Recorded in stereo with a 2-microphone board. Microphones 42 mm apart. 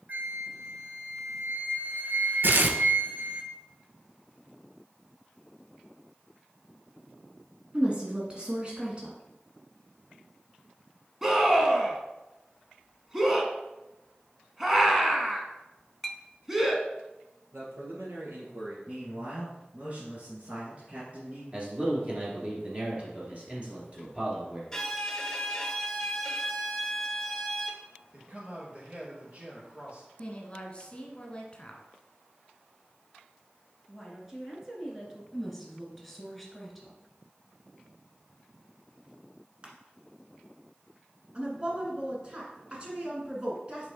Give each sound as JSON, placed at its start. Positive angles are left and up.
{"t": 0.1, "sound": "a flute", "side_deg": -55, "distance_m": 1.7}
{"t": 2.4, "sound": "tearing paper", "side_deg": -60, "distance_m": 0.7}
{"t": 7.7, "sound": "a woman speaking", "side_deg": -30, "distance_m": 1.4}
{"t": 11.2, "sound": "a scream", "side_deg": -10, "distance_m": 1.0}
{"t": 16.0, "sound": "a clink", "side_deg": 0, "distance_m": 0.6}
{"t": 17.5, "sound": "a man speaking", "side_deg": -65, "distance_m": 2.5}
{"t": 18.9, "sound": "a man speaking", "side_deg": -40, "distance_m": 2.0}
{"t": 21.5, "sound": "a man speaking", "side_deg": -30, "distance_m": 2.5}
{"t": 24.7, "sound": "a violin", "side_deg": 10, "distance_m": 1.2}
{"t": 28.1, "sound": "a man speaking", "side_deg": -35, "distance_m": 3.5}
{"t": 30.2, "sound": "a woman speaking", "side_deg": 30, "distance_m": 1.2}
{"t": 33.9, "sound": "a woman speaking", "side_deg": -10, "distance_m": 2.0}
{"t": 35.3, "sound": "a woman speaking", "side_deg": 0, "distance_m": 2.0}
{"t": 39.6, "sound": "crushing", "side_deg": -25, "distance_m": 1.4}
{"t": 41.4, "sound": "a woman speaking", "side_deg": -30, "distance_m": 1.9}